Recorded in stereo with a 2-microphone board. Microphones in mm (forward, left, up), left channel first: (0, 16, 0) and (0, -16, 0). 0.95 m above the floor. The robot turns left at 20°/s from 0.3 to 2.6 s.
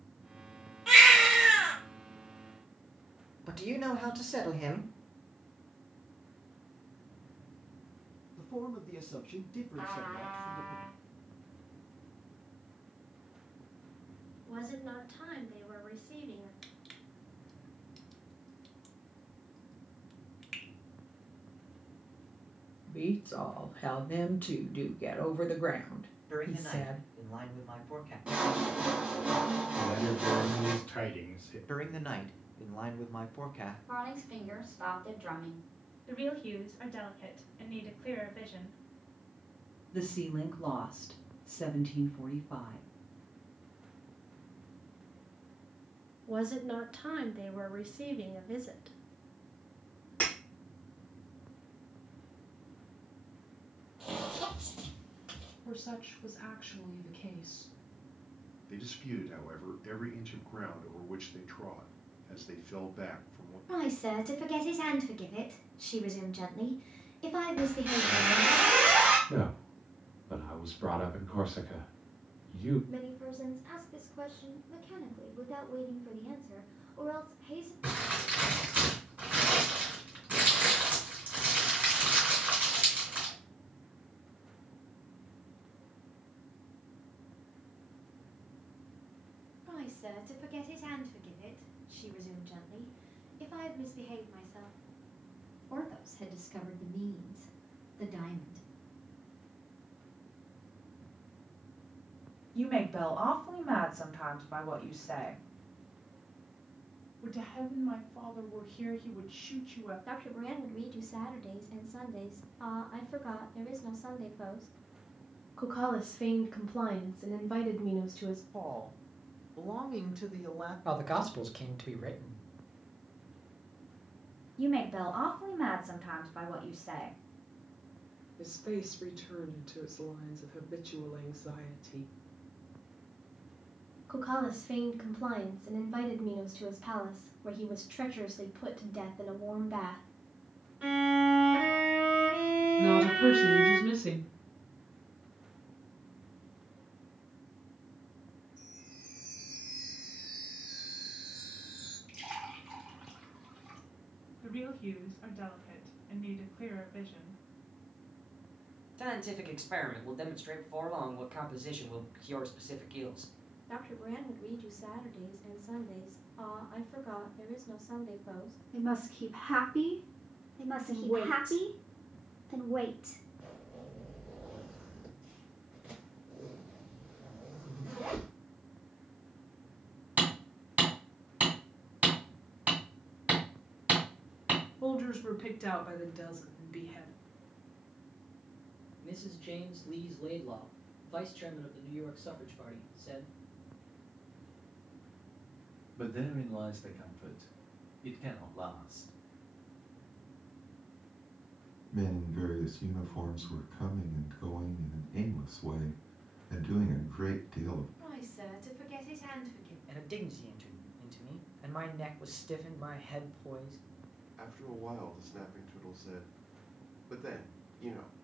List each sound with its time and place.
0.9 s a baby crying: 5° right (ahead or behind), 1.1 m; by 1.8 s 20° right (ahead or behind), 1.1 m
3.5 s a man speaking: 10° right (ahead or behind), 0.6 m
8.4 s a man speaking: 40° left (ahead or behind), 1.0 m
9.8 s a trumpet: 25° right (ahead or behind), 1.9 m
14.5 s a woman speaking: 45° right (ahead or behind), 1.8 m
16.6 s crushing: centre (ahead or behind), 0.5 m
22.9 s a woman speaking: 65° left (ahead or behind), 0.8 m
26.3 s a man speaking: 5° left (ahead or behind), 1.6 m
28.3 s sawing: 35° right (ahead or behind), 1.0 m
29.7 s a man speaking: 60° left (ahead or behind), 1.2 m
31.7 s a man speaking: 40° left (ahead or behind), 0.5 m
33.9 s a woman speaking: 45° right (ahead or behind), 1.9 m
36.1 s a woman speaking: 30° left (ahead or behind), 1.4 m
39.9 s a woman speaking: 35° left (ahead or behind), 1.1 m
46.3 s a woman speaking: 30° right (ahead or behind), 0.7 m
50.2 s breaking glass: 55° left (ahead or behind), 1.3 m
54.0 s footsteps: 10° right (ahead or behind), 1.2 m; by 55.5 s 35° right (ahead or behind), 2 m
55.6 s a woman speaking: 50° left (ahead or behind), 0.7 m
58.7 s a man speaking: 25° left (ahead or behind), 0.7 m
63.7 s a woman speaking: 20° left (ahead or behind), 0.8 m
67.6 s a squeak: 75° right (ahead or behind), 0.8 m
69.3 s a man speaking: 25° right (ahead or behind), 1.0 m
72.9 s a woman speaking: 70° right (ahead or behind), 1.4 m
77.8 s crumpling: 60° right (ahead or behind), 2 m
89.7 s a woman speaking: 70° right (ahead or behind), 1.2 m
95.7 s a woman speaking: 30° right (ahead or behind), 1.8 m
102.5 s a woman speaking: 5° left (ahead or behind), 1.1 m
107.2 s a woman speaking: 10° left (ahead or behind), 0.8 m
110.1 s a woman speaking: 5° left (ahead or behind), 0.7 m
115.6 s a woman speaking: 5° left (ahead or behind), 0.6 m
118.5 s a woman speaking: 20° right (ahead or behind), 0.5 m
120.8 s a man speaking: 5° right (ahead or behind), 0.6 m
124.6 s a woman speaking: 20° right (ahead or behind), 0.5 m
128.4 s a woman speaking: 20° right (ahead or behind), 1.9 m
134.1 s a woman speaking: 35° right (ahead or behind), 0.7 m
140.8 s a violin: 50° right (ahead or behind), 1.7 m
142.8 s a woman speaking: 60° right (ahead or behind), 1.5 m
148.6 s a chime: 15° right (ahead or behind), 1.9 m
152.1 s a splash: 20° right (ahead or behind), 2 m
154.4 s a woman speaking: 45° left (ahead or behind), 1.5 m
159.0 s a man speaking: 40° right (ahead or behind), 0.8 m
163.7 s a woman speaking: 10° left (ahead or behind), 0.9 m
168.7 s a woman speaking: 55° right (ahead or behind), 1.8 m
170.6 s a woman speaking: 25° right (ahead or behind), 0.6 m
173.4 s a zipper: 45° right (ahead or behind), 1.8 m
180.2 s hammering: 55° right (ahead or behind), 1.9 m
184.8 s a woman speaking: 25° left (ahead or behind), 0.9 m
189.0 s a man speaking: 30° left (ahead or behind), 1.4 m
196.0 s a man speaking: 40° right (ahead or behind), 1.3 m
201.9 s a man speaking: 10° right (ahead or behind), 2.5 m
208.0 s a woman speaking: centre (ahead or behind), 1.6 m
209.9 s a man speaking: 15° right (ahead or behind), 0.7 m
214.4 s a man speaking: 25° right (ahead or behind), 0.7 m